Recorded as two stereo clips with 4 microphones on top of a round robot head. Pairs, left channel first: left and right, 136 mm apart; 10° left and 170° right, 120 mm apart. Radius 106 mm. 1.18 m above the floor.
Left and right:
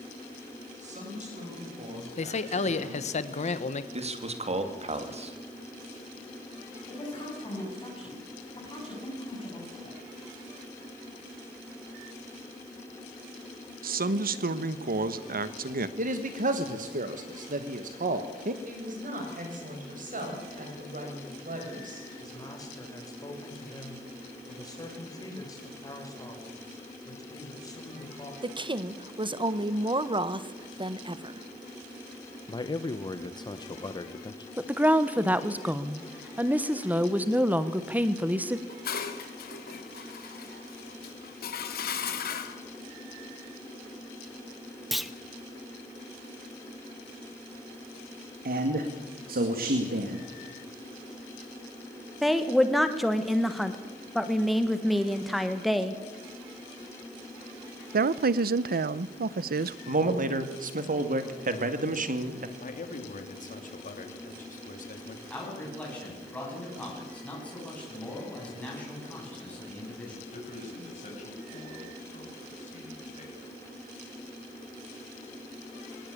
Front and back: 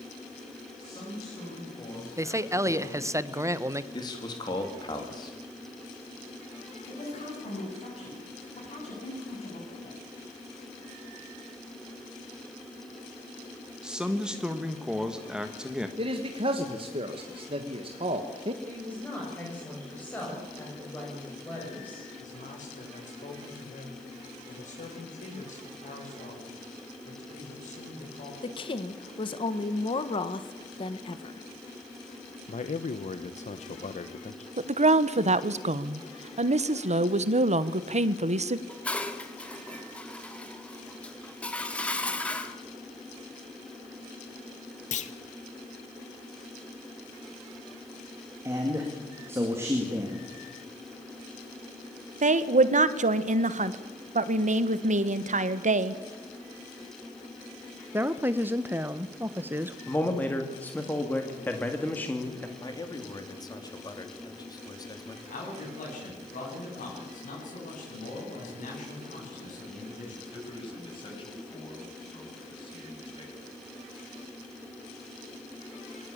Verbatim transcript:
They say Elliot has said Grant will make... This was called Palace. Some disturbing cause acts again. It is because of his carelessness that he is called. He was not excellent himself at the writing of letters. His master had spoken to him of a certain treatise of Aristotle, which he would soon recall. The king was only more wroth than ever. By every word that Sancho uttered. But the ground for that was gone, and Missus Lowe was no longer painfully sick. And so she then. They would not join in the hunt, but remained with me the entire day. There are places in town, offices. A moment later, Smith Oldwick had righted the machine, and by every word that Sancho uttered, outward reflection brought into prominence not so much the moral as the national consciousness of the individual. Differs in essential form from the preceding statement.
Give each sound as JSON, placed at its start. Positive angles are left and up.
{"t": 0.8, "sound": "a man speaking", "azimuth_deg": -60, "distance_m": 7.5}
{"t": 2.2, "sound": "a man speaking", "azimuth_deg": 125, "distance_m": 1.3}
{"t": 3.9, "sound": "a man speaking", "azimuth_deg": -50, "distance_m": 2.5}
{"t": 6.9, "sound": "a woman speaking", "azimuth_deg": 30, "distance_m": 8.0}
{"t": 13.8, "sound": "a man speaking", "azimuth_deg": -85, "distance_m": 1.3}
{"t": 16.0, "sound": "a man speaking", "azimuth_deg": -120, "distance_m": 1.3}
{"t": 18.6, "sound": "a woman speaking", "azimuth_deg": -70, "distance_m": 8.0}
{"t": 22.2, "sound": "a man speaking", "azimuth_deg": 25, "distance_m": 6.5}
{"t": 28.4, "sound": "a woman speaking", "azimuth_deg": -40, "distance_m": 1.3}
{"t": 32.5, "sound": "a man speaking", "azimuth_deg": 30, "distance_m": 1.0}
{"t": 34.6, "sound": "a woman speaking", "azimuth_deg": -170, "distance_m": 1.0}
{"t": 38.7, "sound": "dishes clattering", "azimuth_deg": 90, "distance_m": 1.9}
{"t": 44.9, "sound": "a clunk", "azimuth_deg": 0, "distance_m": 1.0}
{"t": 48.5, "sound": "a man speaking", "azimuth_deg": -95, "distance_m": 2.0}
{"t": 52.2, "sound": "a woman speaking", "azimuth_deg": 180, "distance_m": 1.2}
{"t": 57.9, "sound": "a woman speaking", "azimuth_deg": -95, "distance_m": 0.6}
{"t": 59.9, "sound": "a man speaking", "azimuth_deg": -70, "distance_m": 1.9}
{"t": 62.6, "sound": "a man speaking", "azimuth_deg": 65, "distance_m": 3.0}
{"t": 65.3, "sound": "a man speaking", "azimuth_deg": 10, "distance_m": 10.0}
{"t": 70.3, "sound": "a man speaking", "azimuth_deg": 55, "distance_m": 8.5}